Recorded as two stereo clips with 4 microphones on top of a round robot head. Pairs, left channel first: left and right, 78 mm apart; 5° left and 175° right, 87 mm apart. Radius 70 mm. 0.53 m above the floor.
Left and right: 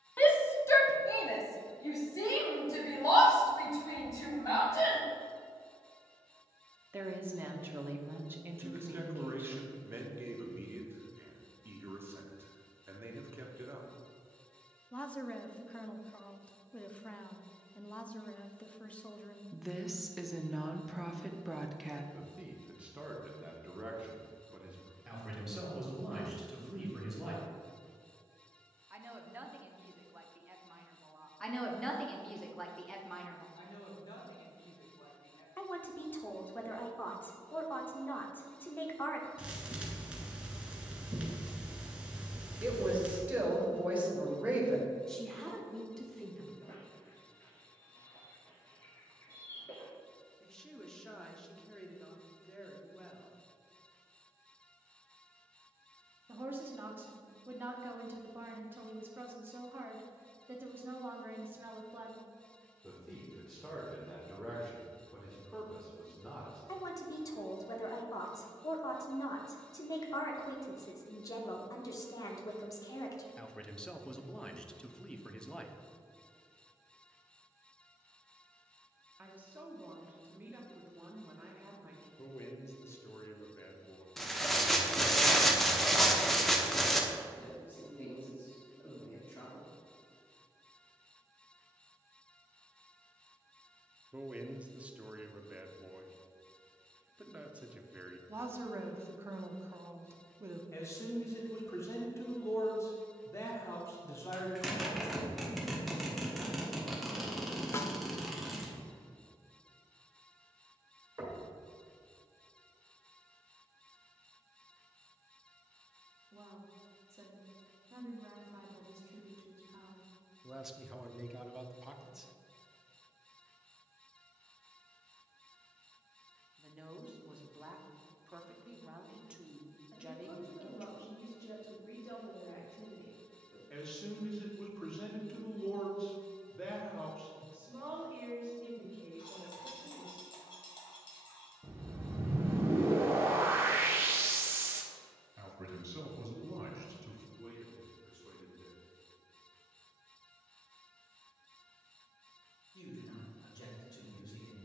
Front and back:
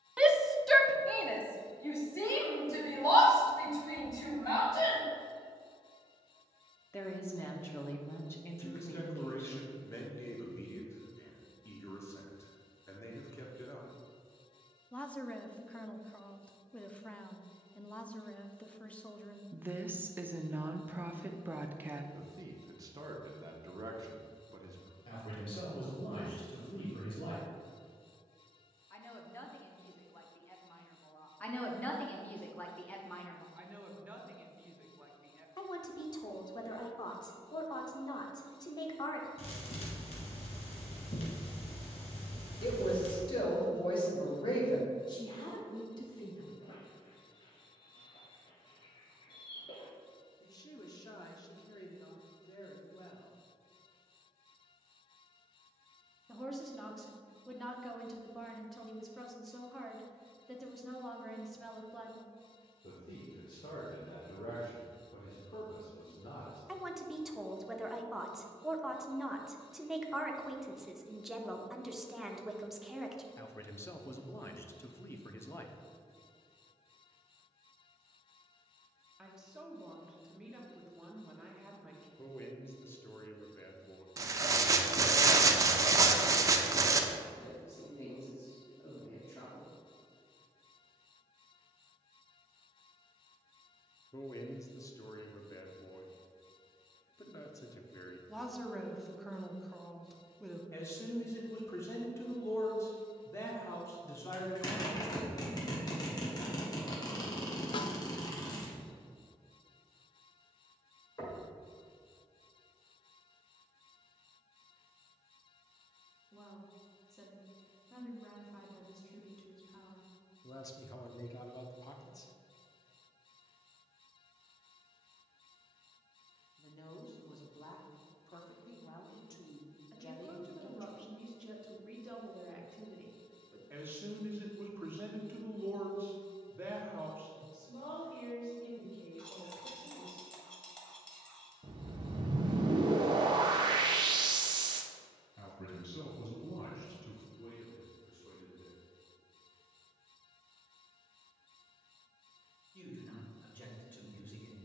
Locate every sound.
0.2 s a shout: 120° left, 0.9 m; by 5.0 s 45° left, 3.5 m
6.9 s a woman speaking: 45° right, 1.0 m
8.6 s a man speaking: 45° right, 1.1 m
14.9 s a woman speaking: 50° left, 0.6 m
19.5 s a woman speaking: 175° right, 0.6 m
22.1 s a man speaking: 160° right, 0.8 m
25.1 s a man speaking: 5° right, 2.5 m
28.9 s a woman speaking: 40° right, 0.9 m
31.4 s a woman speaking: 25° left, 0.8 m
33.5 s a woman speaking: 115° left, 1.3 m
35.6 s a woman speaking: 30° left, 1.1 m
39.4 s a thud: 15° right, 1.7 m
42.6 s a woman speaking: 20° right, 2 m
45.1 s a woman speaking: 10° left, 1.9 m
46.6 s a squeak: 35° left, 1.5 m
50.4 s a woman speaking: 10° left, 0.9 m
56.3 s a woman speaking: 85° right, 0.8 m
62.8 s a man speaking: 10° left, 1.3 m
66.7 s a woman speaking: 100° left, 1.1 m
73.4 s a man speaking: 20° left, 0.8 m
79.2 s a woman speaking: 105° right, 1.2 m
82.2 s a man speaking: 55° left, 1.1 m
84.2 s tearing paper: 175° left, 0.7 m
87.4 s a man speaking: 45° left, 1.5 m
94.1 s a man speaking: 25° right, 0.8 m
98.3 s a woman speaking: 90° right, 0.8 m
100.7 s a man speaking: 50° left, 1.1 m
104.3 s a zipper: straight ahead, 1.7 m
107.7 s a snare drum: 35° left, 0.6 m
111.2 s knocking: 45° right, 2 m
116.3 s a woman speaking: 80° right, 1.2 m
120.4 s a man speaking: 5° right, 0.9 m
126.6 s a woman speaking: 15° right, 1.0 m
129.9 s a woman speaking: 110° left, 1.5 m
133.7 s a man speaking: 160° left, 1.4 m
137.5 s a woman speaking: 35° right, 2.5 m
139.2 s cutlery clinking: 85° left, 1.6 m
141.6 s a whoosh: 150° right, 0.6 m
145.4 s a man speaking: 45° right, 2 m
147.4 s a man speaking: 30° left, 1.7 m
152.7 s a man speaking: 70° left, 2.5 m